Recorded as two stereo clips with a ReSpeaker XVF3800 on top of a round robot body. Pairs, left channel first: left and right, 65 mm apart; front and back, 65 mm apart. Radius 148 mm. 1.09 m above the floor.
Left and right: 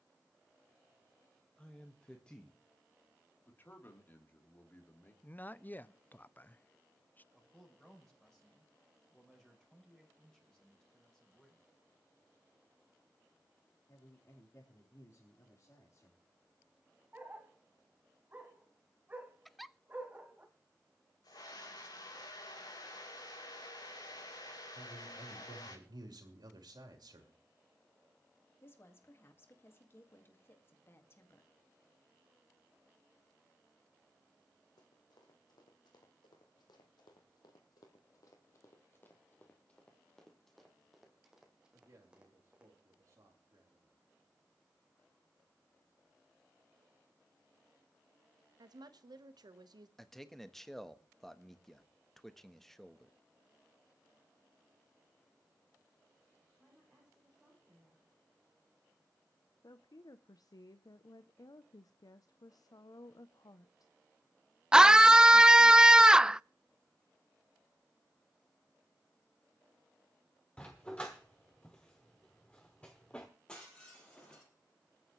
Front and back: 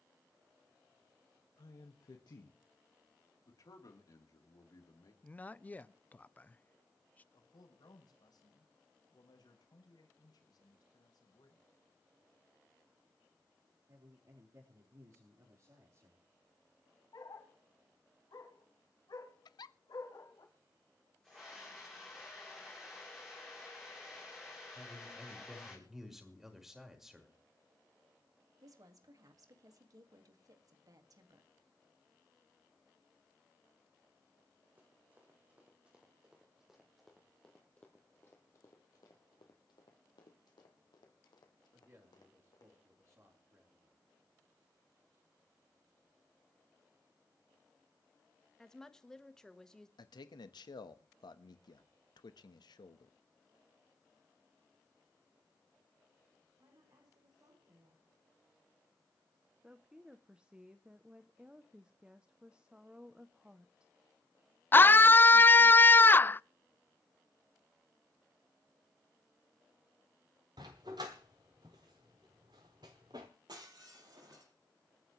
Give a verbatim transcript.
I am petit. The turbine engine will be the main... Not yet, Papa. A full-grown specimen will measure twenty-eight inches in expanse of wing. Have we any definite news on the other side, sir? Have we any definite news from the other side, sir? His was perhaps because he gave way to fits of bad temper. Again, Mabel spoke with a soft gravity. As much literature was used... I've taken a chill, thought Mitya, twitching his shoulder. Though Peter perceived that what ailed his guest was sorrow of heart. Ah!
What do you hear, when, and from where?
1.6 s a man speaking: 15° left, 1.6 m
3.5 s a man speaking: 30° left, 3.5 m
5.2 s a man speaking: 45° left, 0.7 m
7.3 s a man speaking: 10° left, 7 m
13.9 s a man speaking: 140° left, 4.5 m
17.1 s a dog barking: 25° right, 2.5 m
19.4 s a giggle: straight ahead, 0.5 m
21.2 s a scream: 75° left, 4 m
24.8 s a man speaking: 100° right, 4 m
28.6 s a woman speaking: 145° left, 2 m
34.8 s running footsteps: 110° left, 3 m; by 42.7 s 20° right, 3 m
41.7 s a man speaking: 135° right, 3.5 m
48.6 s a woman speaking: 85° right, 1.3 m
50.0 s a man speaking: 5° left, 1.3 m
56.6 s a woman speaking: 170° right, 6.5 m
59.6 s a woman speaking: 105° left, 0.8 m
64.7 s a scream: 20° right, 0.6 m
70.6 s a dog barking: 170° left, 0.8 m
73.5 s breaking glass: 170° left, 5.5 m